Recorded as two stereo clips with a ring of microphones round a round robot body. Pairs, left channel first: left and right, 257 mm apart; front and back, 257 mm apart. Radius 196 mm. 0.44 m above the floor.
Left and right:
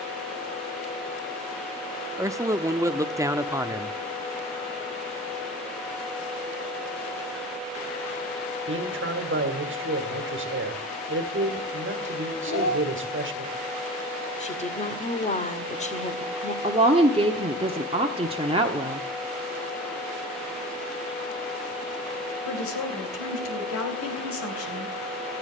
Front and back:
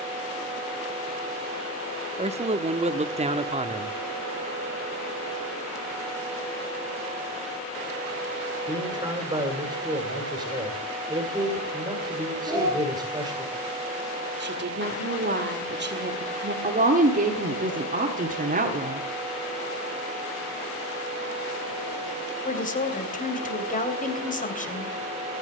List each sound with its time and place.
2.2 s a man speaking: 155° right, 0.7 m
8.7 s a man speaking: 110° right, 2.0 m
12.5 s a child speaking: 105° left, 7 m
14.4 s a woman speaking: 145° left, 2 m
16.6 s a woman speaking: 145° right, 1.4 m
22.4 s a woman speaking: 55° left, 3 m